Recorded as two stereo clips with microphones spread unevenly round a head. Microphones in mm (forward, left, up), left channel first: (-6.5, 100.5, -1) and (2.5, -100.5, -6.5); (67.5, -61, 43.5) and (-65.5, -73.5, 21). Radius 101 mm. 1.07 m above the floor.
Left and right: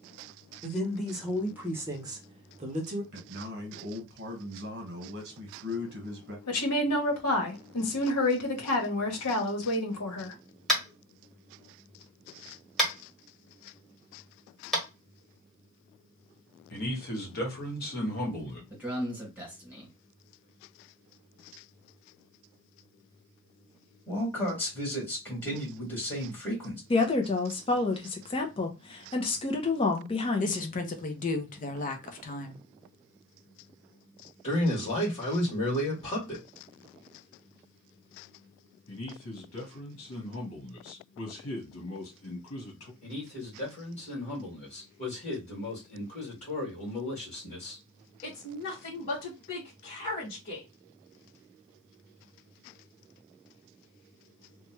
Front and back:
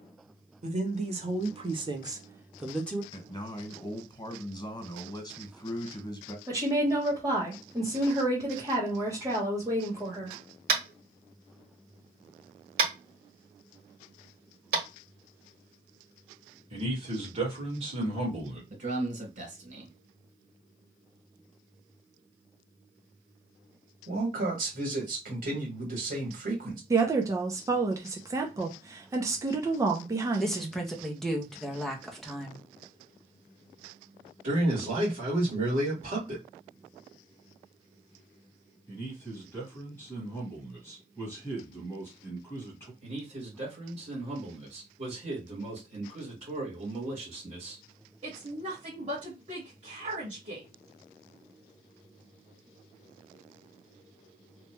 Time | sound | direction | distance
0.6 | a woman speaking | straight behind | 1.5 m
3.1 | a man speaking | 55° right | 1.2 m
6.5 | a woman speaking | 110° left | 1.1 m
10.7 | tapping | straight behind | 1.3 m
16.7 | a man speaking | 135° left | 1.5 m
18.7 | a man speaking | 170° right | 1.9 m
24.1 | a man speaking | 175° left | 1.7 m
26.9 | a woman speaking | 145° left | 0.6 m
30.4 | a woman speaking | 105° left | 0.6 m
34.4 | a man speaking | 150° left | 1.7 m
38.9 | a man speaking | 85° left | 1.2 m
43.0 | a man speaking | 145° left | 1.8 m
48.2 | a woman speaking | 140° left | 1.3 m